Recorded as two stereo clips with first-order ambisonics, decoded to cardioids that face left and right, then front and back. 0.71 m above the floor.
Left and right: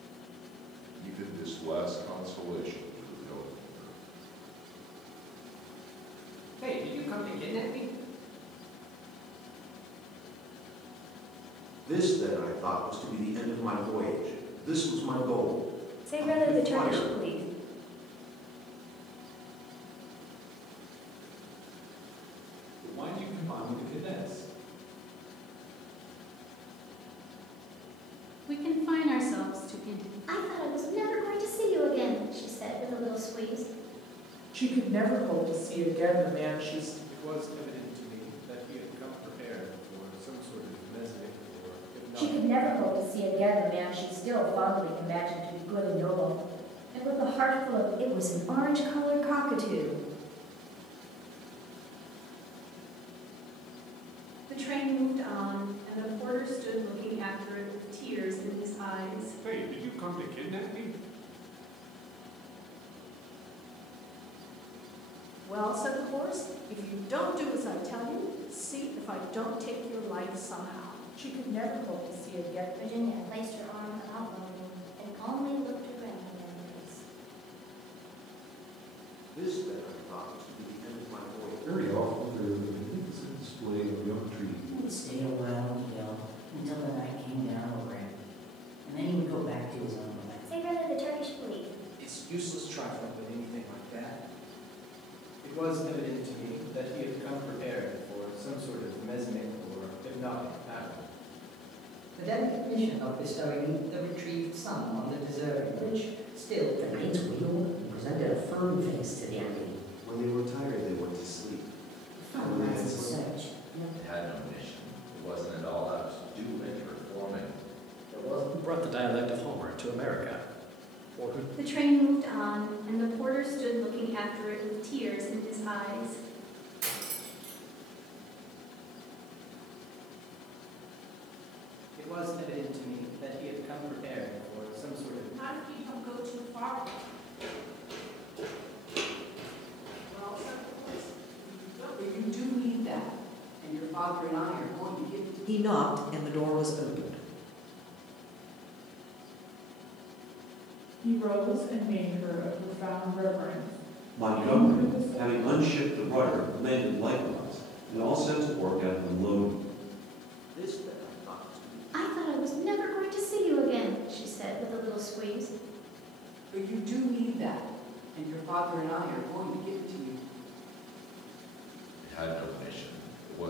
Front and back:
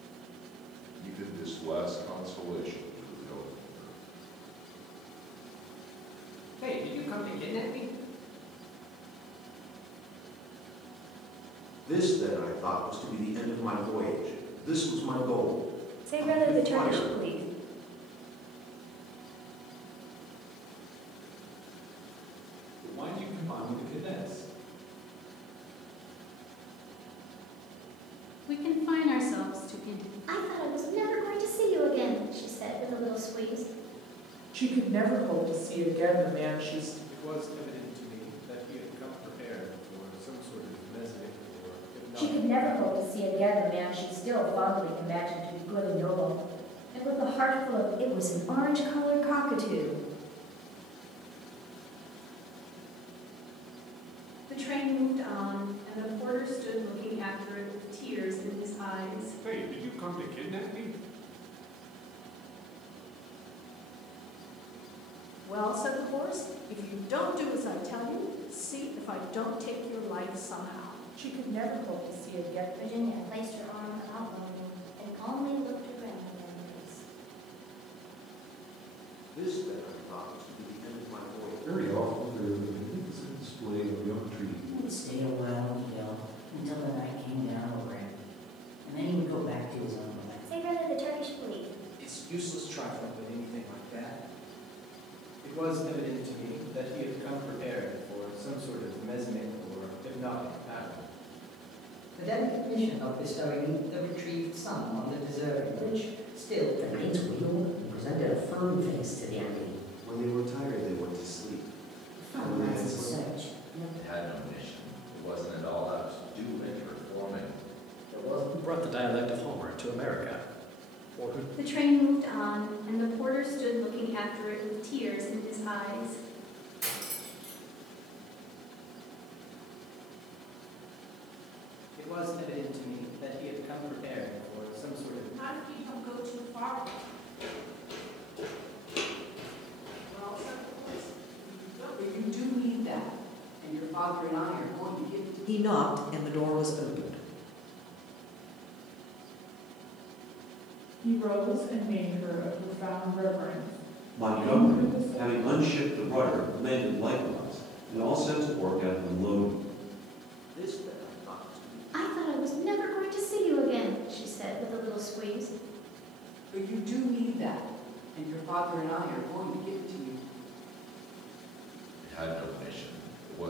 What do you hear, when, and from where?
0.8 s a man speaking: 110° right, 1.1 m
6.6 s a man speaking: 15° left, 0.8 m
11.9 s a man speaking: 50° right, 1.1 m
16.1 s a woman speaking: 175° left, 0.8 m
22.8 s a man speaking: 110° right, 1.3 m
28.5 s a woman speaking: 10° left, 0.6 m
30.3 s a woman speaking: 175° right, 0.7 m
34.5 s a woman speaking: 155° right, 1.1 m
37.1 s a man speaking: 55° right, 0.6 m
42.1 s a woman speaking: 85° right, 1.0 m
48.0 s a woman speaking: 40° right, 0.8 m
54.5 s a woman speaking: 75° right, 1.6 m
59.4 s a man speaking: 105° right, 0.7 m
65.5 s a woman speaking: 5° left, 0.8 m
71.2 s a woman speaking: 160° left, 0.8 m
72.7 s a woman speaking: 65° right, 1.4 m
79.3 s a man speaking: 10° left, 0.6 m
81.6 s a man speaking: 110° right, 0.8 m
84.7 s a man speaking: 20° left, 1.0 m
90.5 s a woman speaking: 175° right, 0.8 m
92.0 s a man speaking: 110° right, 2.0 m
95.4 s a man speaking: 55° left, 1.4 m
102.2 s a man speaking: 70° right, 1.8 m
106.8 s a man speaking: 65° right, 1.7 m
110.0 s a man speaking: 75° left, 1.4 m
112.2 s a woman speaking: 100° right, 1.3 m
113.9 s a man speaking: 15° left, 1.0 m
118.5 s a man speaking: 90° right, 0.6 m
121.6 s a woman speaking: 15° right, 1.2 m
126.8 s cutlery clinking: 95° right, 2.0 m
132.0 s a man speaking: 30° right, 0.7 m
135.3 s a woman speaking: 120° right, 1.1 m
136.9 s footsteps: 5° left, 1.5 m; by 141.0 s 85° right, 1.8 m
140.1 s a woman speaking: 60° left, 2 m
142.0 s a woman speaking: 5° right, 1.9 m
145.5 s a woman speaking: 15° left, 0.6 m
151.0 s a woman speaking: 85° left, 0.9 m
154.2 s a man speaking: 105° right, 1.4 m
160.5 s a man speaking: 65° left, 0.7 m
161.9 s a woman speaking: 105° right, 0.8 m
166.5 s a woman speaking: 135° right, 1.4 m
172.0 s a man speaking: 80° left, 1.1 m